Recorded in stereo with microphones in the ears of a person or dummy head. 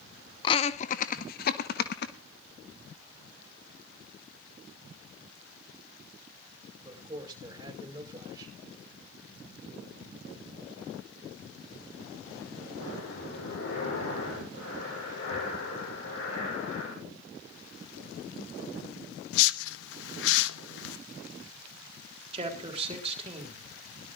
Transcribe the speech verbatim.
Of course, there had been no flash. Chapter sixteen.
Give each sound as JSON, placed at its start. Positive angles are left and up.
{"t": 0.4, "sound": "laughter", "side_deg": 20, "distance_m": 0.6}
{"t": 6.8, "sound": "a man speaking", "side_deg": -25, "distance_m": 5.0}
{"t": 12.7, "sound": "breathing", "side_deg": 80, "distance_m": 8.5}
{"t": 19.3, "sound": "a whoosh", "side_deg": 75, "distance_m": 0.7}
{"t": 22.3, "sound": "a man speaking", "side_deg": -35, "distance_m": 4.0}